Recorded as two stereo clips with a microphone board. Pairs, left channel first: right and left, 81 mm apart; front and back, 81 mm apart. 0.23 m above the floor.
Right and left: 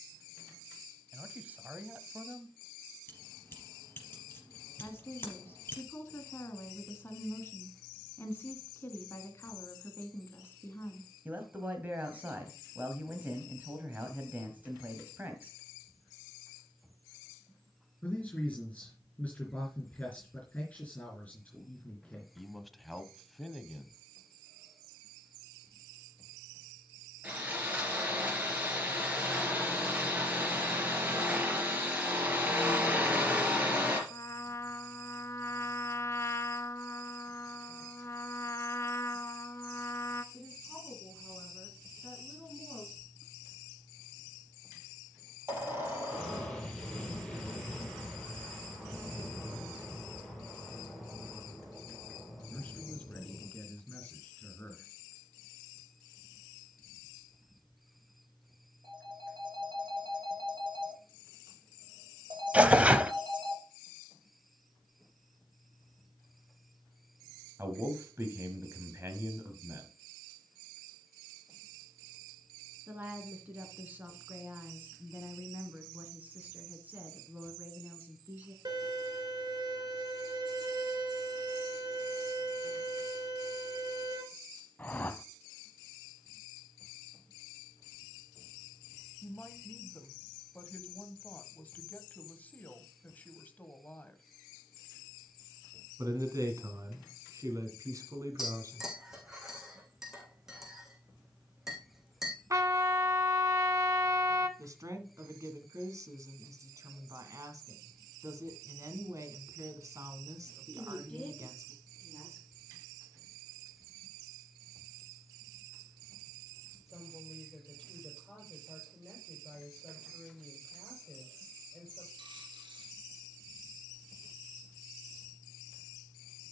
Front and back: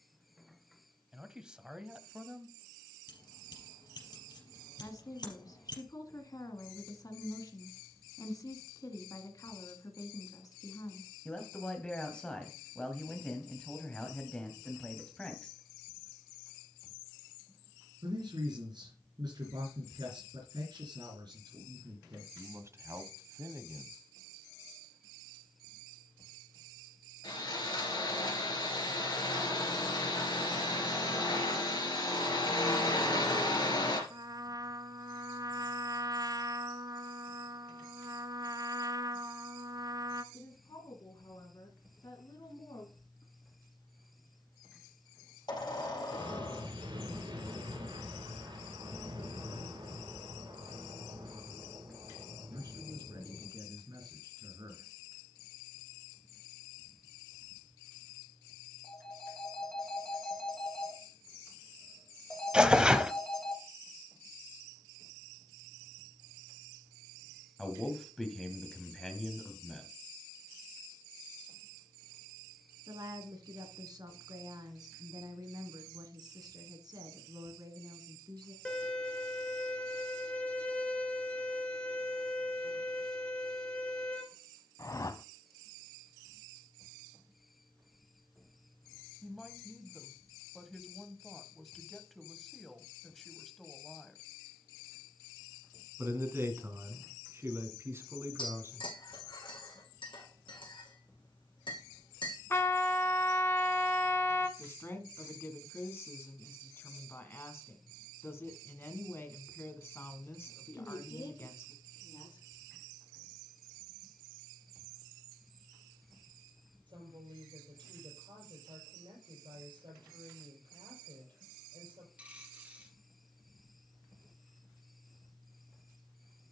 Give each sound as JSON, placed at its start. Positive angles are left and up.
{"t": 1.1, "sound": "a man speaking", "azimuth_deg": 120, "distance_m": 1.0}
{"t": 3.1, "sound": "keys jangling", "azimuth_deg": -25, "distance_m": 4.0}
{"t": 4.8, "sound": "a woman speaking", "azimuth_deg": -30, "distance_m": 2.0}
{"t": 11.2, "sound": "a man speaking", "azimuth_deg": 55, "distance_m": 1.6}
{"t": 18.0, "sound": "a man speaking", "azimuth_deg": -160, "distance_m": 3.5}
{"t": 22.4, "sound": "a man speaking", "azimuth_deg": -175, "distance_m": 1.1}
{"t": 27.2, "sound": "sawing", "azimuth_deg": 20, "distance_m": 3.5}
{"t": 34.1, "sound": "a trumpet", "azimuth_deg": -145, "distance_m": 0.6}
{"t": 40.3, "sound": "a woman speaking", "azimuth_deg": -10, "distance_m": 2.5}
{"t": 43.0, "sound": "a squeak", "azimuth_deg": 25, "distance_m": 4.0}
{"t": 46.1, "sound": "an explosion", "azimuth_deg": -175, "distance_m": 4.0}
{"t": 52.5, "sound": "a man speaking", "azimuth_deg": -160, "distance_m": 3.5}
{"t": 58.8, "sound": "a phone ringing", "azimuth_deg": 80, "distance_m": 2.5}
{"t": 62.5, "sound": "tearing paper", "azimuth_deg": 125, "distance_m": 0.6}
{"t": 67.6, "sound": "a man speaking", "azimuth_deg": 80, "distance_m": 1.4}
{"t": 72.9, "sound": "a woman speaking", "azimuth_deg": 155, "distance_m": 2.5}
{"t": 78.7, "sound": "a violin", "azimuth_deg": 70, "distance_m": 3.0}
{"t": 84.8, "sound": "a whoosh", "azimuth_deg": -30, "distance_m": 0.6}
{"t": 89.2, "sound": "a woman speaking", "azimuth_deg": -85, "distance_m": 1.1}
{"t": 96.0, "sound": "a man speaking", "azimuth_deg": 125, "distance_m": 2.0}
{"t": 98.4, "sound": "tapping", "azimuth_deg": 5, "distance_m": 4.0}
{"t": 102.5, "sound": "a trumpet", "azimuth_deg": 50, "distance_m": 1.2}
{"t": 104.6, "sound": "a woman speaking", "azimuth_deg": 50, "distance_m": 1.8}
{"t": 110.7, "sound": "a woman speaking", "azimuth_deg": -15, "distance_m": 4.0}
{"t": 116.9, "sound": "a woman speaking", "azimuth_deg": 175, "distance_m": 6.5}
{"t": 122.2, "sound": "a dropped coin", "azimuth_deg": 105, "distance_m": 2.0}